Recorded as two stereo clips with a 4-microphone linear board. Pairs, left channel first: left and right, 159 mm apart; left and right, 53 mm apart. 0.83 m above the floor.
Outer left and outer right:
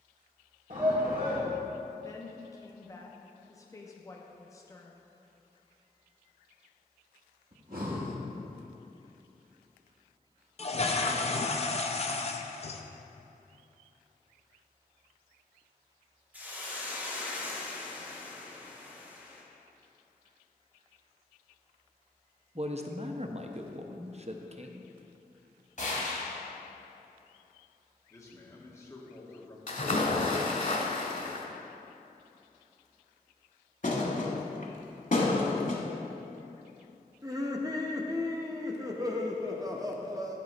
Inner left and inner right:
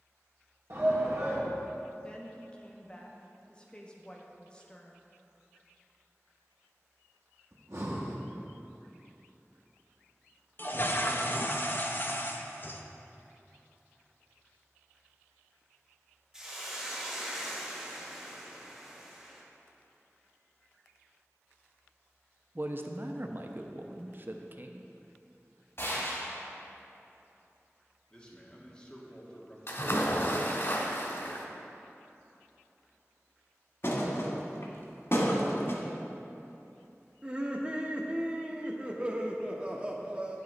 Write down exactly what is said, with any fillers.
Then he came back, his face white and stern. "What is the matter, my good woman?" said the king. "This man is Sir Walter Ruffin."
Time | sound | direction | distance
0.7 | a shout | 60° right (ahead or behind) | 2 m
2.0 | a woman speaking | 20° left (ahead or behind) | 0.7 m
7.5 | breathing | 70° right (ahead or behind) | 1.2 m
10.6 | a toilet flushing | 40° left (ahead or behind) | 0.5 m
16.3 | a hiss | 10° right (ahead or behind) | 1.1 m
22.6 | a man speaking | 45° right (ahead or behind) | 0.5 m
25.8 | a gunshot | 55° left (ahead or behind) | 3 m
28.1 | a man speaking | 20° left (ahead or behind) | 1.6 m
29.7 | a splash | 55° left (ahead or behind) | 1.1 m
33.8 | a thud | 60° left (ahead or behind) | 1.3 m
37.2 | laughter | 25° right (ahead or behind) | 0.6 m